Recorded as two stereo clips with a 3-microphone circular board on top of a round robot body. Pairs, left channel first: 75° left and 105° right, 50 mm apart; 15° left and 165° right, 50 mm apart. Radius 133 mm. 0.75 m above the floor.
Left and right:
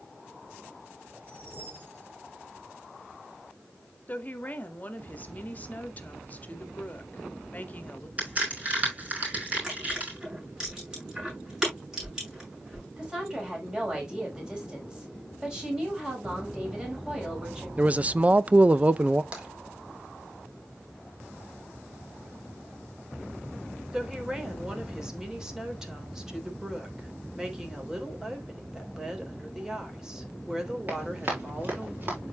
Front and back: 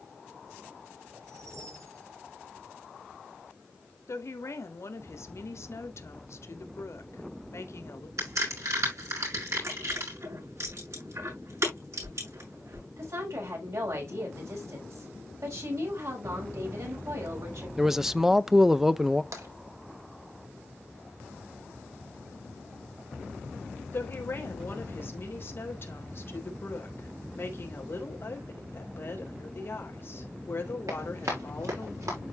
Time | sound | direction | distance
1.2 | a whoosh | 155° right | 1.5 m
4.1 | a woman speaking | 20° left | 1.8 m
8.2 | a crack | 165° right | 7.5 m
9.6 | crushing | straight behind | 6.5 m
13.0 | a woman speaking | straight behind | 4.5 m
17.8 | a man speaking | 90° right | 0.6 m
19.3 | tapping | 175° right | 3 m
23.9 | a woman speaking | 30° right | 3.5 m
30.9 | running footsteps | 165° right | 4.5 m